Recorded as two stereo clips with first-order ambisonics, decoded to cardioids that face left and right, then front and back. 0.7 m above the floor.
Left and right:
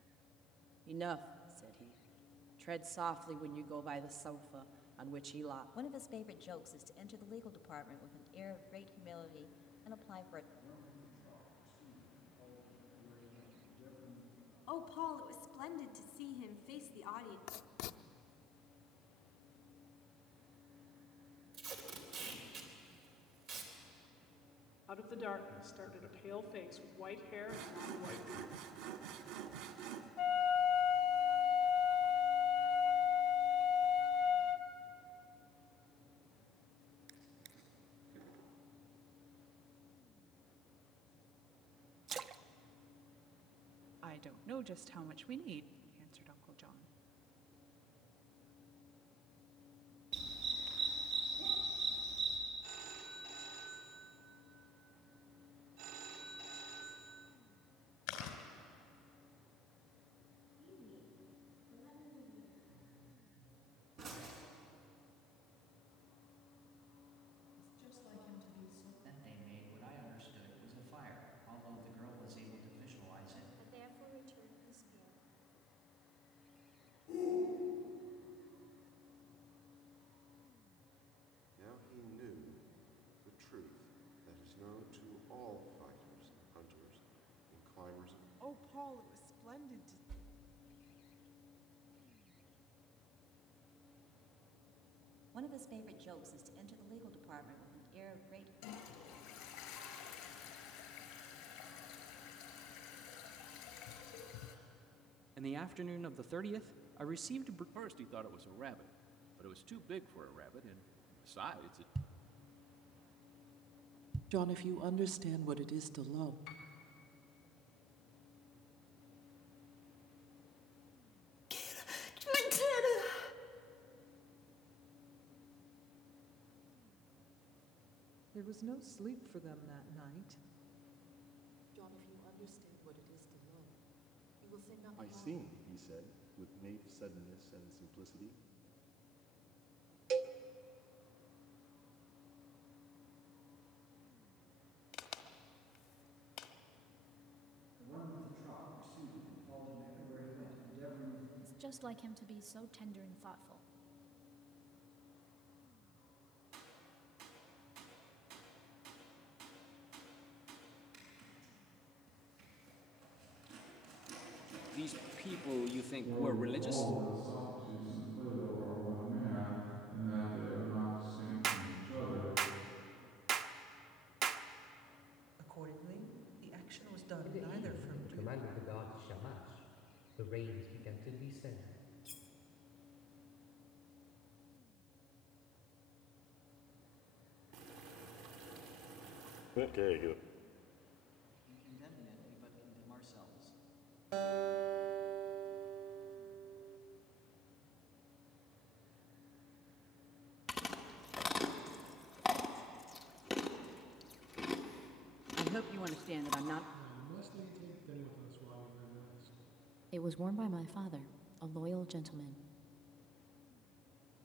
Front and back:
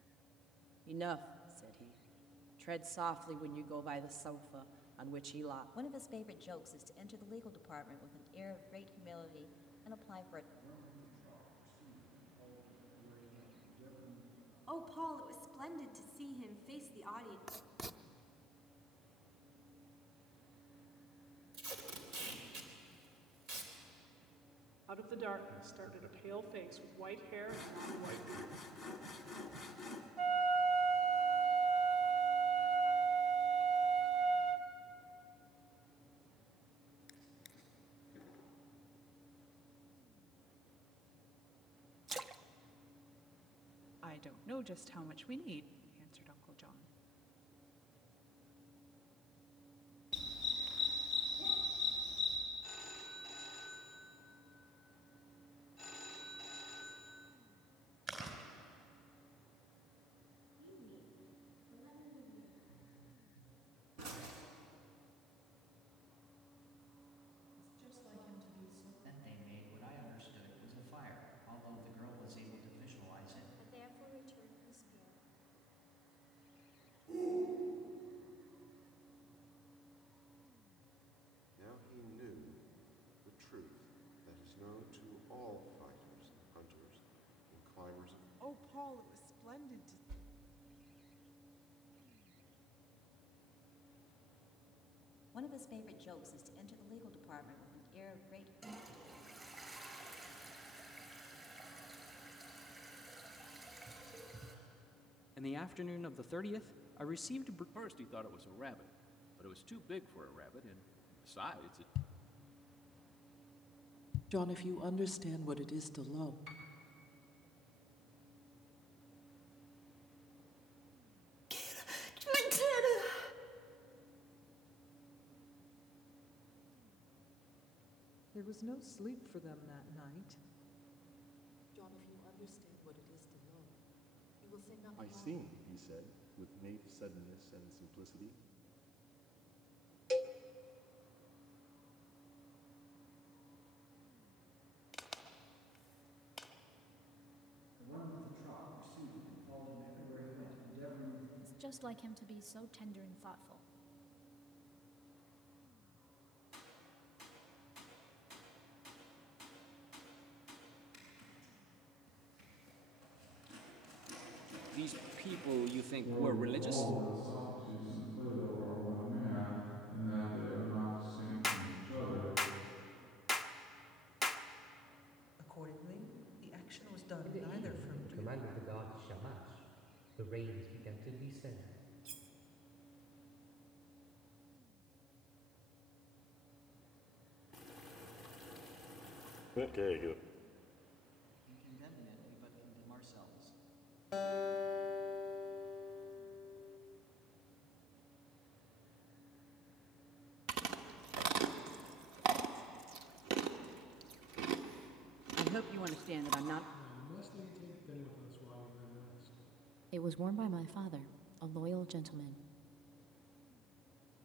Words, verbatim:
Enough, said he. Tread softly when you go by the sofa on which he locked. One of his favorite jokes is to enter the legal department with an air of great humility and apply for it. Oh, Paul, it was splendid to see him face the audience. Out of the darkness started a pale face with white hair and a white beard. I don't know just how much we need, answered Uncle John. Oh, Paul, it was splendid to... One of his favorite jokes is to enter the legal department with an air of great... In the afternoon of the thirtieth, I received a... First he thought it was a rabbit, but it was too big for a rabbit, and besides, it... John, if you understand what it is to love... There was no sleep for them that night. John, if you understand what it is to love, you will say nothing. I sing, he said, with naif suddenness and simplicity. The one with the trot pursued and followed him everywhere he went, endeavoring... It's just like him to be so tender and thoughtful. These people you think were religious? Accordingly, the action was done neither from the command of the god Shamash. The rains began to descend. Okay, good. You condemned Nedley, but condemn ourselves. I hope you understand that I'm not... It was worn by my father, a loyal gentleman.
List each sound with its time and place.
0.9 s a woman speaking: 140° right, 0.8 m
5.8 s a woman speaking: 65° left, 0.9 m
10.5 s a man speaking: 160° left, 9 m
14.7 s a woman speaking: 100° left, 1.8 m
17.5 s writing: 105° left, 0.6 m
21.5 s tape being pulled: 140° right, 3.5 m
24.9 s a woman speaking: 155° left, 2 m
27.5 s sawing: 90° right, 1.5 m
30.2 s a flute: 125° left, 1.7 m
37.1 s a drawer: 65° right, 3.5 m
42.1 s a splash: 120° right, 0.6 m
44.0 s a woman speaking: 115° right, 0.7 m
50.1 s a dog barking: 125° right, 6 m
52.6 s a phone ringing: 100° right, 3 m
58.1 s chewing: 115° left, 3.5 m
60.6 s a woman speaking: 170° right, 9.5 m
62.7 s a pop: 145° right, 5 m
67.6 s a woman speaking: 120° left, 9 m
69.0 s a man speaking: 135° right, 6 m
73.6 s a woman speaking: 100° right, 3 m
77.1 s a shout: 135° left, 4 m
81.6 s a man speaking: 125° right, 2 m
88.4 s a woman speaking: 140° right, 0.9 m
90.1 s a whoosh: 140° right, 2.5 m
95.3 s a woman speaking: 55° right, 1.5 m
98.6 s a toilet flushing: 105° left, 4 m
105.4 s a man speaking: 65° right, 0.5 m
107.8 s a man speaking: 90° right, 0.6 m
112.0 s a thud: 20° right, 0.7 m
114.3 s a woman speaking: 90° right, 0.8 m
116.5 s a piano: 135° left, 4 m
121.5 s a sneeze: 120° left, 0.8 m
128.3 s a woman speaking: 55° right, 0.7 m
131.8 s a woman speaking: 80° right, 1.9 m
135.0 s a man speaking: 145° right, 0.9 m
140.1 s a cowbell: 120° right, 1.0 m
144.9 s a crack: 95° left, 1.4 m
147.8 s a man speaking: 145° right, 10 m
151.4 s a woman speaking: 125° right, 0.7 m
156.5 s a gunshot: 115° right, 4.5 m
160.9 s a zipper: 125° right, 8.5 m
164.7 s a man speaking: 170° left, 0.9 m
166.1 s a man speaking: 130° right, 9.5 m
171.4 s a clap: 95° right, 0.9 m
175.4 s a woman speaking: 75° right, 3 m
177.2 s a man speaking: 130° left, 2.5 m
182.1 s cutlery clinking: 165° left, 1.6 m
187.5 s boiling: 100° right, 5.5 m
189.6 s a rattle: 85° left, 0.6 m
191.5 s a man speaking: 160° left, 4 m
194.1 s a guitar: 80° right, 3 m
200.5 s chewing: 175° left, 1.4 m
205.4 s a woman speaking: 165° right, 0.6 m
206.7 s a man speaking: 70° right, 7 m
209.9 s a woman speaking: 160° right, 0.7 m